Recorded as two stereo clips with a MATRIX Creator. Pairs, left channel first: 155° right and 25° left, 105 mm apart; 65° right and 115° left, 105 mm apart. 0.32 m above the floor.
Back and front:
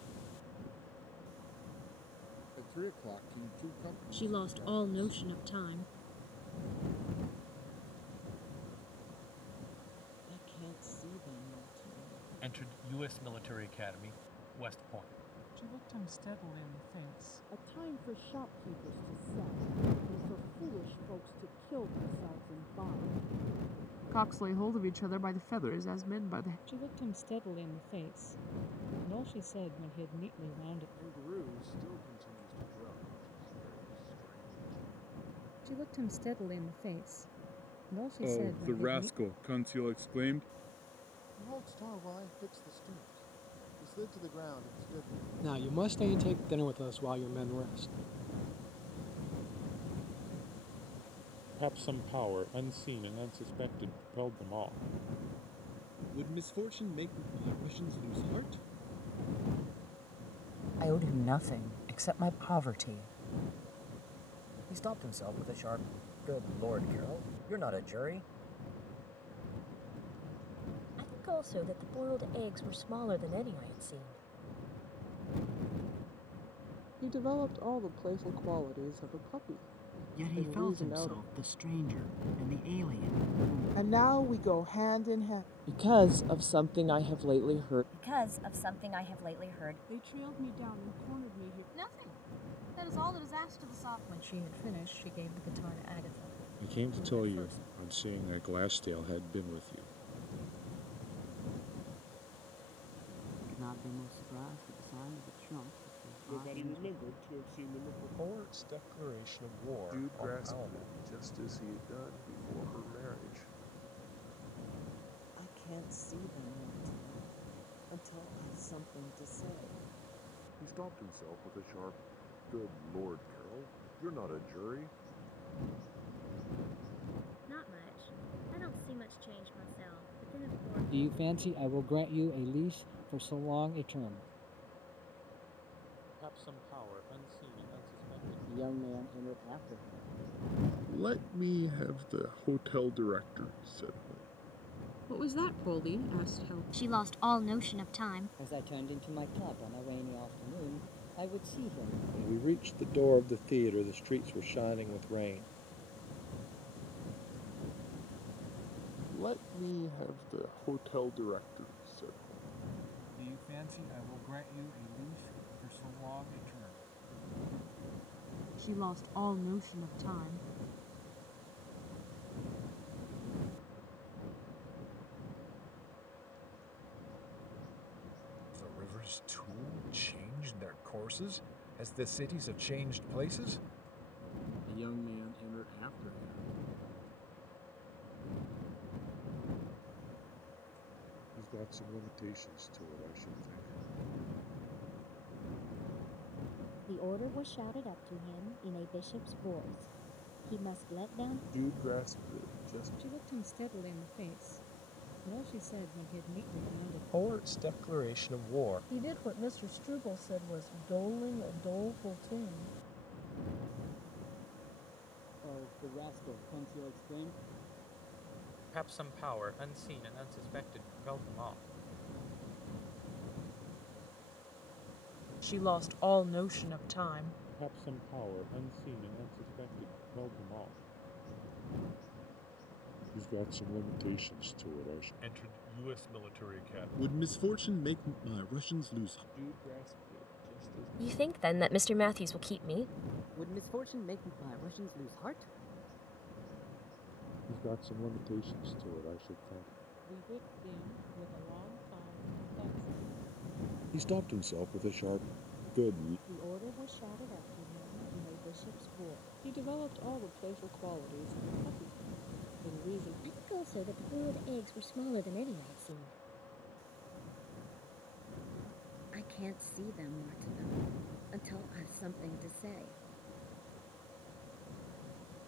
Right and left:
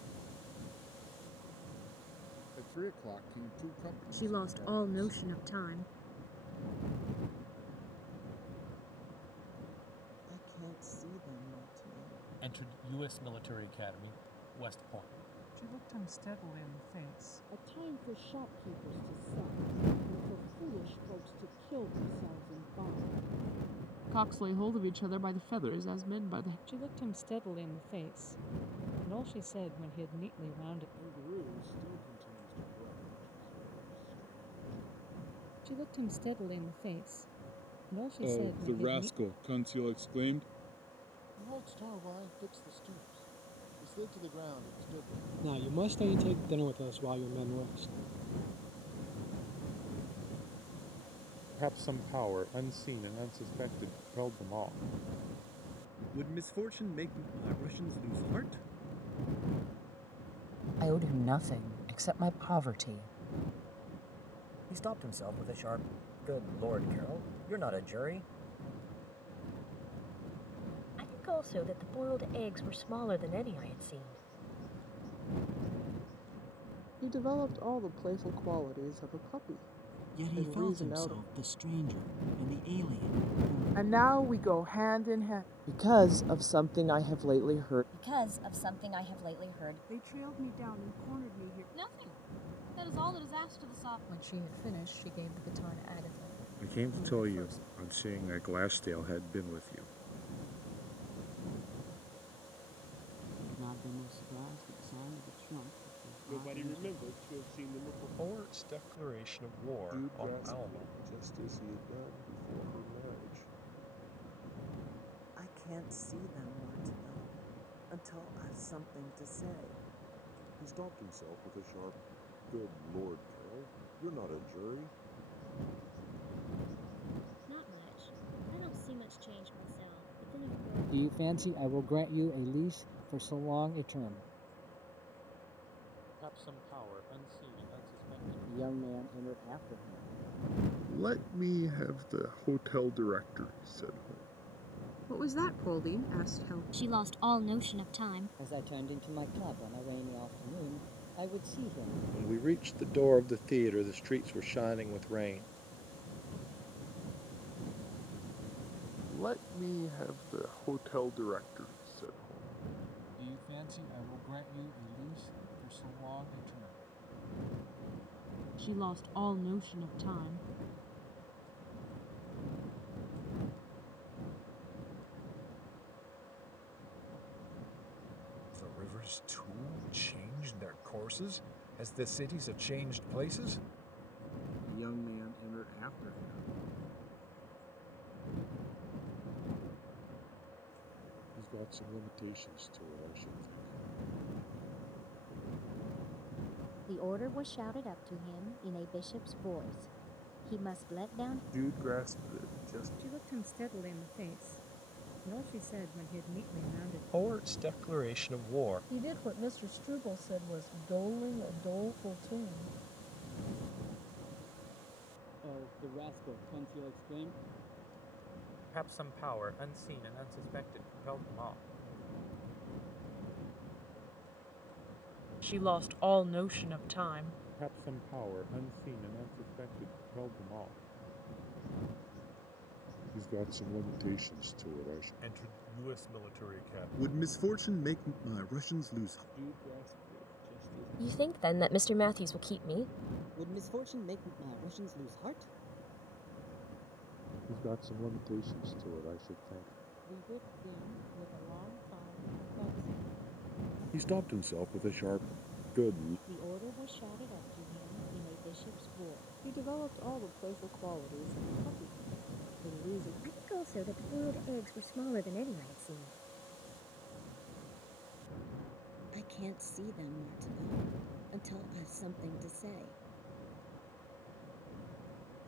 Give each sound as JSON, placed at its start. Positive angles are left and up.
{"t": 2.6, "sound": "a man speaking", "azimuth_deg": -120}
{"t": 4.1, "sound": "a woman speaking", "azimuth_deg": -130}
{"t": 10.3, "sound": "a woman speaking", "azimuth_deg": 170}
{"t": 12.4, "sound": "a man speaking", "azimuth_deg": -85}
{"t": 15.6, "sound": "a woman speaking", "azimuth_deg": -120}
{"t": 17.5, "sound": "a woman speaking", "azimuth_deg": 125}
{"t": 24.1, "sound": "a woman speaking", "azimuth_deg": 140}
{"t": 26.7, "sound": "a woman speaking", "azimuth_deg": -155}
{"t": 31.0, "sound": "a man speaking", "azimuth_deg": 105}
{"t": 35.6, "sound": "a woman speaking", "azimuth_deg": 80}
{"t": 38.2, "sound": "a man speaking", "azimuth_deg": 90}
{"t": 41.4, "sound": "a man speaking", "azimuth_deg": 145}
{"t": 45.4, "sound": "a man speaking", "azimuth_deg": 115}
{"t": 51.6, "sound": "a man speaking", "azimuth_deg": 55}
{"t": 56.1, "sound": "a man speaking", "azimuth_deg": 45}
{"t": 60.8, "sound": "a woman speaking", "azimuth_deg": 150}
{"t": 64.7, "sound": "a man speaking", "azimuth_deg": 60}
{"t": 71.0, "sound": "a woman speaking", "azimuth_deg": 5}
{"t": 77.0, "sound": "a woman speaking", "azimuth_deg": 60}
{"t": 80.2, "sound": "a man speaking", "azimuth_deg": 95}
{"t": 83.8, "sound": "a woman speaking", "azimuth_deg": -175}
{"t": 85.7, "sound": "a woman speaking", "azimuth_deg": 55}
{"t": 87.9, "sound": "a woman speaking", "azimuth_deg": 90}
{"t": 89.9, "sound": "a woman speaking", "azimuth_deg": 55}
{"t": 91.7, "sound": "a woman speaking", "azimuth_deg": 75}
{"t": 94.1, "sound": "a woman speaking", "azimuth_deg": -105}
{"t": 96.6, "sound": "a man speaking", "azimuth_deg": 45}
{"t": 103.5, "sound": "a man speaking", "azimuth_deg": 95}
{"t": 106.3, "sound": "a man speaking", "azimuth_deg": -150}
{"t": 108.2, "sound": "a man speaking", "azimuth_deg": 30}
{"t": 109.9, "sound": "a man speaking", "azimuth_deg": 110}
{"t": 115.4, "sound": "a woman speaking", "azimuth_deg": 180}
{"t": 120.6, "sound": "a man speaking", "azimuth_deg": 100}
{"t": 127.5, "sound": "a woman speaking", "azimuth_deg": 125}
{"t": 130.9, "sound": "a man speaking", "azimuth_deg": 60}
{"t": 136.2, "sound": "a man speaking", "azimuth_deg": 65}
{"t": 138.5, "sound": "a man speaking", "azimuth_deg": 60}
{"t": 140.9, "sound": "a man speaking", "azimuth_deg": 60}
{"t": 145.1, "sound": "a woman speaking", "azimuth_deg": -125}
{"t": 146.7, "sound": "a woman speaking", "azimuth_deg": 120}
{"t": 148.4, "sound": "a man speaking", "azimuth_deg": 160}
{"t": 152.1, "sound": "a man speaking", "azimuth_deg": -160}
{"t": 159.1, "sound": "a man speaking", "azimuth_deg": -145}
{"t": 163.2, "sound": "a man speaking", "azimuth_deg": 85}
{"t": 168.6, "sound": "a woman speaking", "azimuth_deg": 75}
{"t": 178.5, "sound": "a man speaking", "azimuth_deg": 70}
{"t": 184.7, "sound": "a man speaking", "azimuth_deg": -125}
{"t": 191.4, "sound": "a man speaking", "azimuth_deg": 145}
{"t": 196.9, "sound": "a woman speaking", "azimuth_deg": -155}
{"t": 201.5, "sound": "a man speaking", "azimuth_deg": 180}
{"t": 203.0, "sound": "a woman speaking", "azimuth_deg": -175}
{"t": 207.1, "sound": "a man speaking", "azimuth_deg": -165}
{"t": 208.9, "sound": "a woman speaking", "azimuth_deg": 155}
{"t": 215.4, "sound": "a man speaking", "azimuth_deg": 150}
{"t": 218.7, "sound": "a man speaking", "azimuth_deg": -60}
{"t": 225.4, "sound": "a woman speaking", "azimuth_deg": 175}
{"t": 227.6, "sound": "a man speaking", "azimuth_deg": 180}
{"t": 233.1, "sound": "a man speaking", "azimuth_deg": 165}
{"t": 235.2, "sound": "a man speaking", "azimuth_deg": -90}
{"t": 237.0, "sound": "a man speaking", "azimuth_deg": -125}
{"t": 239.3, "sound": "a man speaking", "azimuth_deg": 110}
{"t": 241.0, "sound": "a woman speaking", "azimuth_deg": -70}
{"t": 243.4, "sound": "a man speaking", "azimuth_deg": 125}
{"t": 247.5, "sound": "a man speaking", "azimuth_deg": 165}
{"t": 250.1, "sound": "a woman speaking", "azimuth_deg": 60}
{"t": 253.9, "sound": "a man speaking", "azimuth_deg": 40}
{"t": 256.3, "sound": "a woman speaking", "azimuth_deg": 75}
{"t": 259.4, "sound": "a woman speaking", "azimuth_deg": -130}
{"t": 263.2, "sound": "a woman speaking", "azimuth_deg": -135}
{"t": 269.1, "sound": "a woman speaking", "azimuth_deg": 100}